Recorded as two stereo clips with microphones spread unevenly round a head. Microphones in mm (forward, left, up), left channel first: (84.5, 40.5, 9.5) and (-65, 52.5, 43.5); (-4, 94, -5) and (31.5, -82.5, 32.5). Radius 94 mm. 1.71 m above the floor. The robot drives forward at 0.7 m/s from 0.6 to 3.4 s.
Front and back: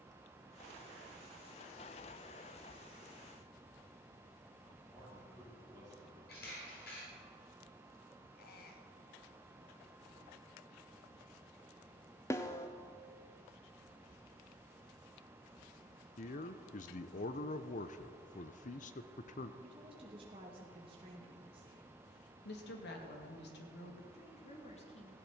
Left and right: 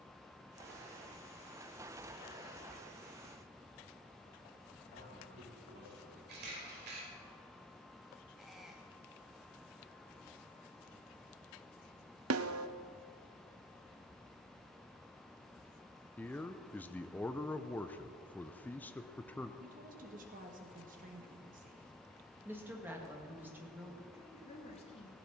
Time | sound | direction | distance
4.9 | a man speaking | 105° right | 5 m
6.3 | a camera shutter | 45° right | 4.5 m
8.4 | a squeak | straight ahead | 1.4 m
12.3 | a snare drum | 80° right | 0.7 m
16.2 | a man speaking | 10° left | 0.7 m
19.6 | a woman speaking | 125° right | 2 m
22.4 | a woman speaking | straight ahead | 2.5 m
24.1 | a woman speaking | 40° left | 2.5 m